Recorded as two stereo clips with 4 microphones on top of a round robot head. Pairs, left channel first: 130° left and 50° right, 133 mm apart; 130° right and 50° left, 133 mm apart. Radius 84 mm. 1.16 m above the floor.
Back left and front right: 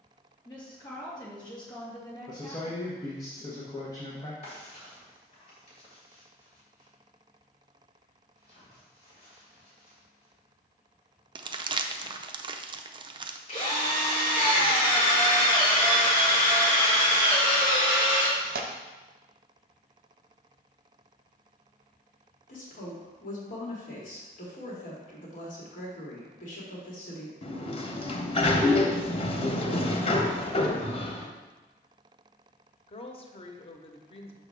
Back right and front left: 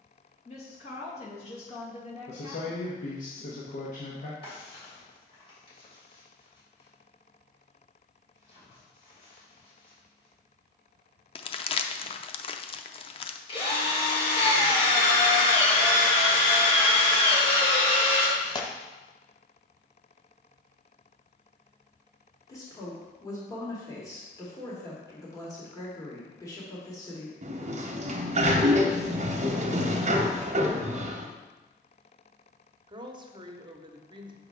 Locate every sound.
0.5 s a woman speaking: 170° right, 3 m
2.3 s a man speaking: 165° right, 1.1 m
4.4 s a drawer: 175° left, 2.5 m
11.3 s crumpling: 95° right, 0.6 m
13.5 s a drill: straight behind, 1.9 m
18.4 s tearing paper: 70° right, 0.7 m
22.5 s a woman speaking: 160° left, 2 m
27.4 s a sliding door: 85° left, 0.9 m
32.9 s a woman speaking: 95° left, 0.9 m